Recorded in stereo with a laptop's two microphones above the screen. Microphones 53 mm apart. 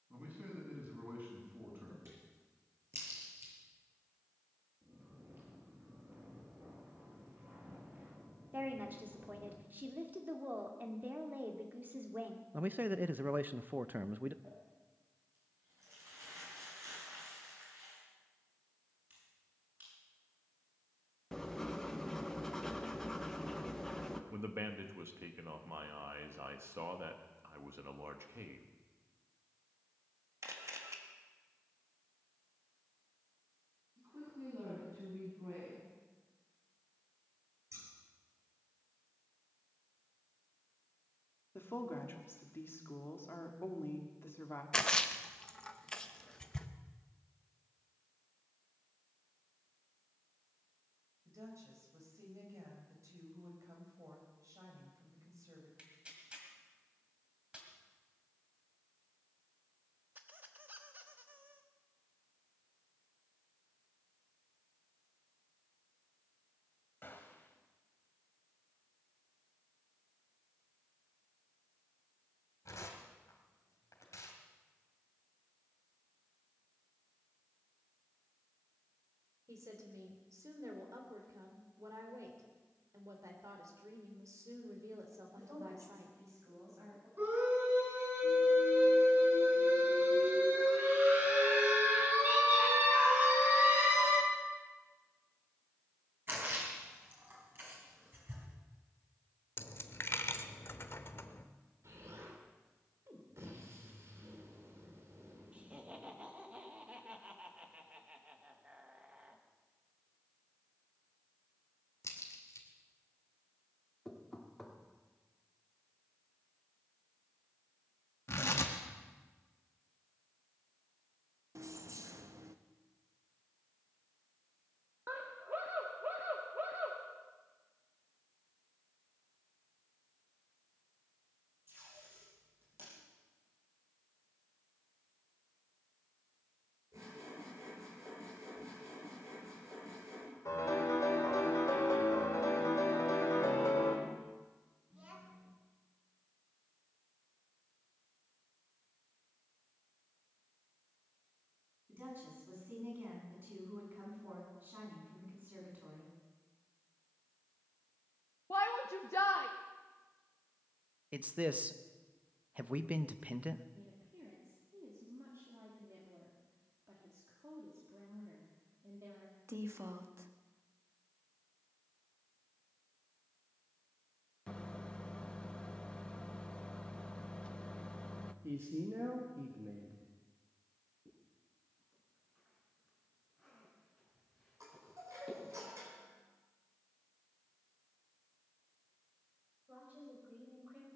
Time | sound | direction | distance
0.1 | a man speaking | 40° right (ahead or behind) | 6.5 m
2.0 | a crack | 55° right (ahead or behind) | 7 m
4.8 | snoring | 45° right (ahead or behind) | 9 m
8.5 | a woman speaking | 35° right (ahead or behind) | 2.5 m
12.5 | a man speaking | 35° right (ahead or behind) | 0.5 m
14.4 | crumpling | 70° right (ahead or behind) | 6.5 m
19.1 | a finger snap | 40° right (ahead or behind) | 8.5 m
21.3 | writing | 10° left (ahead or behind) | 0.9 m
24.3 | a man speaking | 55° right (ahead or behind) | 1.1 m
30.4 | a camera shutter | 65° right (ahead or behind) | 1.7 m
34.0 | a woman speaking | 75° right (ahead or behind) | 6 m
37.7 | scissors | 70° right (ahead or behind) | 5 m
41.5 | a woman speaking | 45° left (ahead or behind) | 1.6 m
44.7 | a splash | 15° left (ahead or behind) | 1.1 m
51.2 | a woman speaking | 75° right (ahead or behind) | 5 m
55.8 | tearing paper | 20° right (ahead or behind) | 2 m
60.1 | a squeak | 35° right (ahead or behind) | 1.3 m
67.0 | a gunshot | 40° left (ahead or behind) | 1.3 m
72.7 | tearing paper | 75° left (ahead or behind) | 2 m
79.5 | a woman speaking | 80° right | 3 m
85.3 | a woman speaking | 85° right | 6.5 m
87.2 | a scream | 35° right (ahead or behind) | 10 m
96.3 | a splash | 45° right (ahead or behind) | 5 m
99.6 | a dropped coin | 50° left (ahead or behind) | 0.9 m
101.8 | an explosion | 60° right (ahead or behind) | 2 m
105.5 | laughter | 25° right (ahead or behind) | 1.4 m
112.0 | a crack | 75° left (ahead or behind) | 2 m
114.0 | knocking | 5° left (ahead or behind) | 2.5 m
118.3 | tearing paper | 55° left (ahead or behind) | 1.3 m
121.5 | keys jangling | 70° right (ahead or behind) | 0.6 m
125.1 | a scream | 40° right (ahead or behind) | 1.6 m
131.7 | tape being pulled | 45° right (ahead or behind) | 5 m
136.9 | sawing | 80° right | 7.5 m
140.4 | a piano | 75° left (ahead or behind) | 4 m
144.9 | a child speaking | 30° right (ahead or behind) | 6 m
151.9 | a woman speaking | 40° right (ahead or behind) | 8 m
158.5 | a shout | 70° left (ahead or behind) | 0.9 m
161.1 | a man speaking | 30° right (ahead or behind) | 0.6 m
163.7 | a woman speaking | 65° right (ahead or behind) | 2 m
169.5 | a woman speaking | 55° right (ahead or behind) | 1.1 m
174.5 | a microwave | 20° left (ahead or behind) | 0.7 m
178.4 | a man speaking | 55° right (ahead or behind) | 1.6 m
181.1 | a zipper | 5° right (ahead or behind) | 4 m
184.6 | a chime | 75° right (ahead or behind) | 4.5 m
189.7 | a woman speaking | 35° right (ahead or behind) | 5 m